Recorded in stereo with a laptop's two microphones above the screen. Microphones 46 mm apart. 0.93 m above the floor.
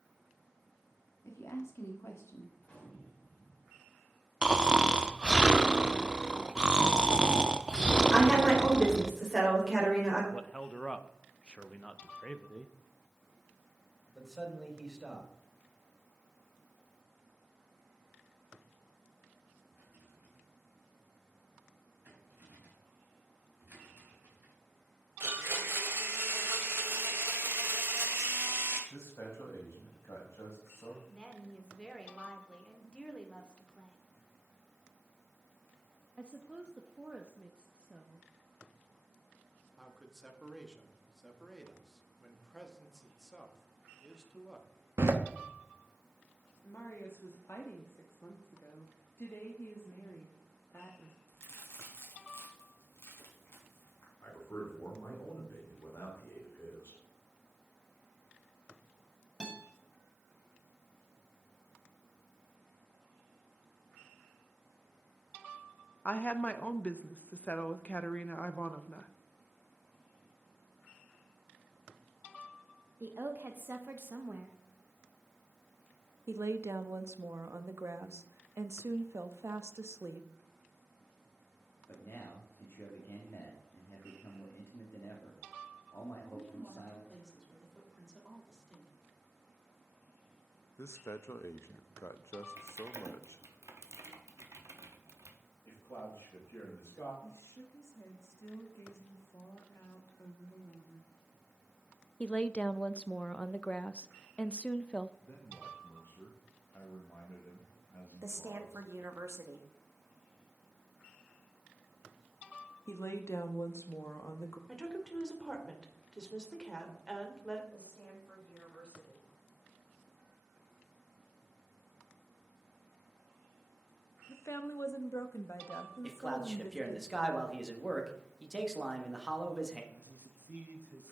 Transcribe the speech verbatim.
If you ask any question. I have my own business to settle with Katerina. What held her up? Surely not depravity. But suddenly he stopped. This special agent got just so. Nanny is very lively and dearly loves to play. I suppose the forest makes it so. How could separation separate us when presence itself is to love? Marius was fighting six months ago. Today he is married. That is. I prefer to form my own opinion without the aid of his. I had my own business to settle with Katerina Ivanovna. The oak had suffered somewhere. He lay down once more on the grass and soon fell fast asleep. But now, since you have again met and have become more intimate than ever, all my hopes and silence. Places where the footprints are all distinct. This special agent got just so much. Clouds should appear in the sky. He shook his head, still gazing far out over the water. He lay down once more on the grass and soon fell. Then what, Mercer? I reminded him. As the Stanford University. He lay down once more on the grass. I took him to his apartment, dismissed the cab, and left the Stanford University. The family wasn't broken by death. If clouds should appear in the sky while he is at work, he takes lime in the hollow of his hand.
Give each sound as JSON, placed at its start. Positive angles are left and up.
{"t": 1.2, "sound": "a woman speaking", "side_deg": 75, "distance_m": 1.8}
{"t": 2.6, "sound": "a gunshot", "side_deg": 30, "distance_m": 3.5}
{"t": 4.4, "sound": "snoring", "side_deg": -20, "distance_m": 0.6}
{"t": 8.1, "sound": "a woman speaking", "side_deg": -5, "distance_m": 3.0}
{"t": 10.3, "sound": "a man speaking", "side_deg": 25, "distance_m": 0.6}
{"t": 14.2, "sound": "a man speaking", "side_deg": -5, "distance_m": 4.5}
{"t": 19.7, "sound": "a rattle", "side_deg": -45, "distance_m": 4.5}
{"t": 25.2, "sound": "a blender", "side_deg": -60, "distance_m": 1.6}
{"t": 28.9, "sound": "a man speaking", "side_deg": 85, "distance_m": 5.5}
{"t": 31.1, "sound": "a woman speaking", "side_deg": 20, "distance_m": 2.5}
{"t": 36.2, "sound": "a woman speaking", "side_deg": -25, "distance_m": 1.2}
{"t": 39.8, "sound": "a man speaking", "side_deg": 10, "distance_m": 2.0}
{"t": 45.0, "sound": "a door slam", "side_deg": -60, "distance_m": 1.1}
{"t": 46.6, "sound": "a woman speaking", "side_deg": 55, "distance_m": 1.4}
{"t": 51.3, "sound": "a crack", "side_deg": 65, "distance_m": 4.0}
{"t": 54.2, "sound": "a man speaking", "side_deg": 55, "distance_m": 2.5}
{"t": 59.4, "sound": "a guitar", "side_deg": -15, "distance_m": 1.6}
{"t": 66.0, "sound": "a woman speaking", "side_deg": 30, "distance_m": 0.7}
{"t": 73.0, "sound": "a woman speaking", "side_deg": -45, "distance_m": 0.9}
{"t": 76.3, "sound": "a woman speaking", "side_deg": -75, "distance_m": 0.8}
{"t": 81.9, "sound": "a man speaking", "side_deg": 55, "distance_m": 1.6}
{"t": 86.2, "sound": "a woman speaking", "side_deg": 10, "distance_m": 2.5}
{"t": 90.8, "sound": "a man speaking", "side_deg": 70, "distance_m": 0.6}
{"t": 92.6, "sound": "typing on a keyboard", "side_deg": -80, "distance_m": 1.1}
{"t": 95.7, "sound": "a man speaking", "side_deg": 80, "distance_m": 5.0}
{"t": 97.2, "sound": "a woman speaking", "side_deg": 75, "distance_m": 1.2}
{"t": 102.2, "sound": "a woman speaking", "side_deg": 25, "distance_m": 0.5}
{"t": 105.2, "sound": "a man speaking", "side_deg": 55, "distance_m": 1.5}
{"t": 108.2, "sound": "a woman speaking", "side_deg": -70, "distance_m": 1.4}
{"t": 112.9, "sound": "a woman speaking", "side_deg": 70, "distance_m": 1.3}
{"t": 114.7, "sound": "a woman speaking", "side_deg": 15, "distance_m": 3.0}
{"t": 117.7, "sound": "a woman speaking", "side_deg": 30, "distance_m": 5.5}
{"t": 124.3, "sound": "a woman speaking", "side_deg": 65, "distance_m": 0.9}
{"t": 126.0, "sound": "a man speaking", "side_deg": 5, "distance_m": 1.4}
{"t": 129.9, "sound": "a man speaking", "side_deg": -40, "distance_m": 1.0}